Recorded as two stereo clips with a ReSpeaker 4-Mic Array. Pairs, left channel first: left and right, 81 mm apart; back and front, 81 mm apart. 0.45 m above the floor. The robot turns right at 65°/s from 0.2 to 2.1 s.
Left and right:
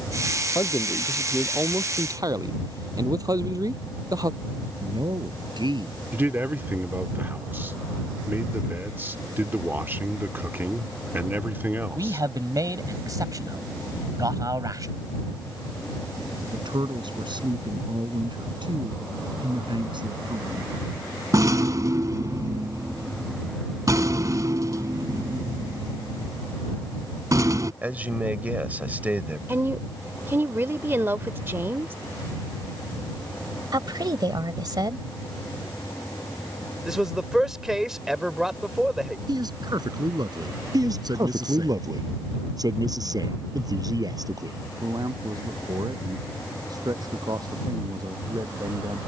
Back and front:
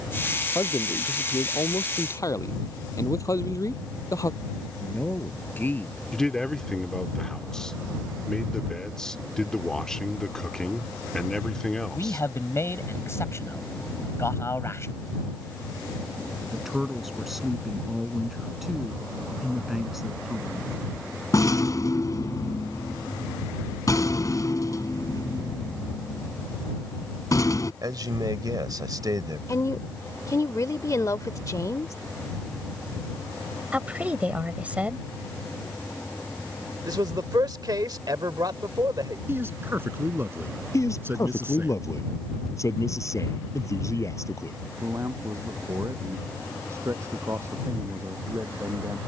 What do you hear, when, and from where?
0.6 s a man speaking: 130° left; by 4.3 s 130° right
4.8 s a man speaking: 110° right
6.1 s a man speaking: 105° right
11.9 s a man speaking: 125° right
16.5 s a woman speaking: 85° right
21.3 s a rattle: 135° right
27.8 s a man speaking: 25° right
29.5 s a woman speaking: 145° right
33.7 s a woman speaking: 70° right
36.9 s a man speaking: 5° right
39.3 s a man speaking: 60° right
40.7 s a man speaking: 130° right
44.8 s a man speaking: 55° right